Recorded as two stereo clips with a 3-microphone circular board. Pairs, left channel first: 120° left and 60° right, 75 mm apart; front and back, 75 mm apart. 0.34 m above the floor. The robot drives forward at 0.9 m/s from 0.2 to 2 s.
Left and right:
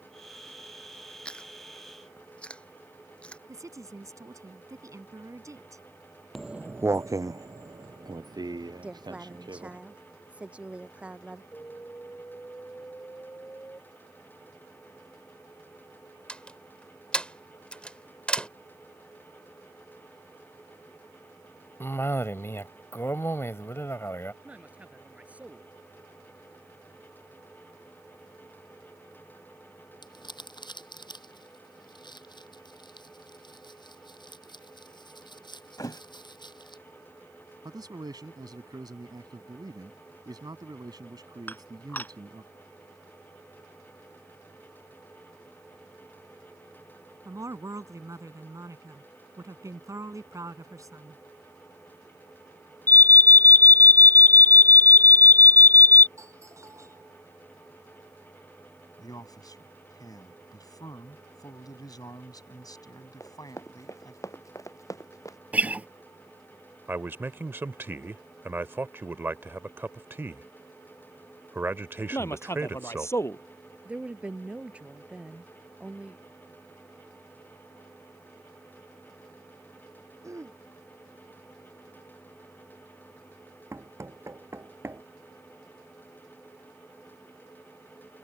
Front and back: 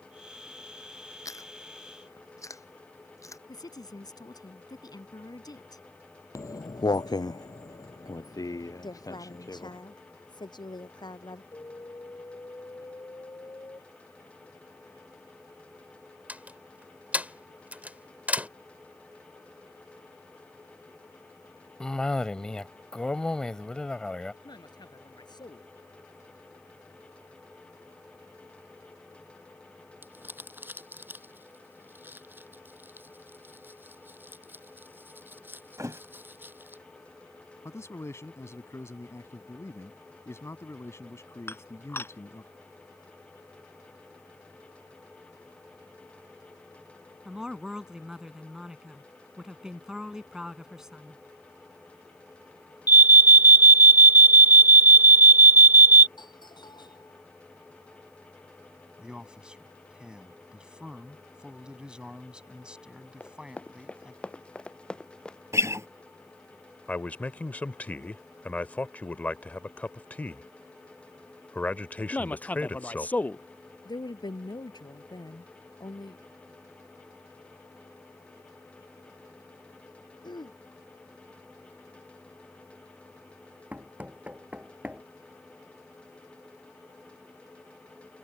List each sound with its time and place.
1.2 s chewing: 45° left
3.5 s a woman speaking: 20° right
6.3 s footsteps: 30° left; by 9.8 s 40° right
8.8 s a woman speaking: 15° left
11.5 s an alarm: 50° left
16.3 s a door slam: 165° left
21.8 s a cough: 75° left
24.4 s a man speaking: 10° left
30.0 s crumpling: 115° left
35.8 s a thud: 145° left
37.6 s a man speaking: 50° right
41.5 s dishes clattering: 55° left
47.2 s a man speaking: 100° right
52.9 s an alarm: 145° left
56.2 s a doorbell: 15° right
59.0 s a man speaking: 105° left
63.2 s running footsteps: 70° left; by 65.4 s 80° left
65.5 s a guitar: 130° right
66.9 s a man speaking: 50° right
72.1 s a man speaking: 70° left
73.8 s a woman speaking: 15° left
80.2 s throat clearing: 15° right
83.7 s knocking: 110° right